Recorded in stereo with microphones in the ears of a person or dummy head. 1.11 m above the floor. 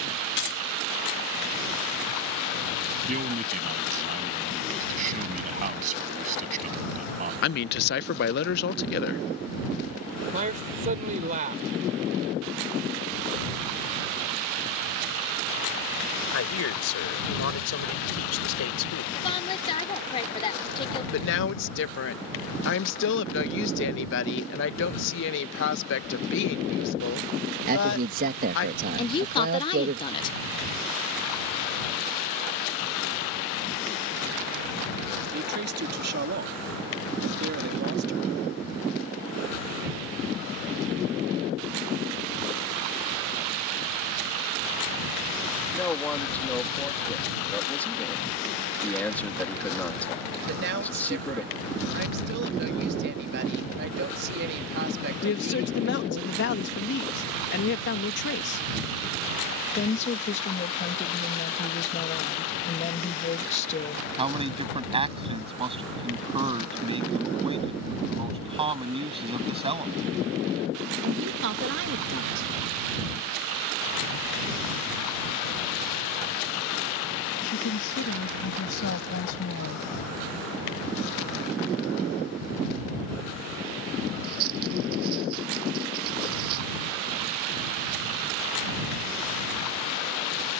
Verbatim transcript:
The only thing I desire of you is to show me the house where you stitched up your dead father. I mean, to cipher by letters altogether. Myers suddenly laughed. I heard, sir, you wanted somebody to teach the state school. Von Lister, I won't pray for that particular... But now it's different. I'm still of no use to anybody, and I don't see any prospect of being useful. After but he'd sat there for I... a time... And you thought that I had done it. They traced you to Charlotte. There they lost her. Nell wanted to know forthwith what was he doing. He answered that he could not tell. But now it's different. I'm still of no use to anybody, and I don't see any prospect. We have searched the mountains and the valleys for leads, and we have found no trace. Then Sir Tristram repented him that he was no armed, and then he hold still. How many different accidents must have concurred to make him acquainted with the most common uses of this element? And you thought that I had done it. She considered with herself once more.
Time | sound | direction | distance
0.4 | keys jangling | 55° left (ahead or behind) | ?
3.1 | a man speaking | 35° right (ahead or behind) | ?
7.4 | a man speaking | 60° left (ahead or behind) | ?
10.3 | a man speaking | 45° right (ahead or behind) | ?
16.3 | a man speaking | 80° left | ?
19.1 | a woman speaking | 35° left (ahead or behind) | ?
21.1 | a woman speaking | 65° left (ahead or behind) | ?
27.7 | a man speaking | 45° right (ahead or behind) | ?
29.0 | a woman speaking | 30° left (ahead or behind) | ?
35.3 | a man speaking | 60° right (ahead or behind) | ?
45.7 | a man speaking | 15° left (ahead or behind) | ?
50.5 | a woman speaking | 55° right (ahead or behind) | ?
55.2 | a man speaking | 50° left (ahead or behind) | ?
59.8 | a woman speaking | 45° left (ahead or behind) | ?
64.2 | a man speaking | 35° right (ahead or behind) | ?
71.0 | a woman speaking | 60° right (ahead or behind) | ?
77.4 | a woman speaking | 85° left | ?
84.2 | scissors | 50° right (ahead or behind) | ?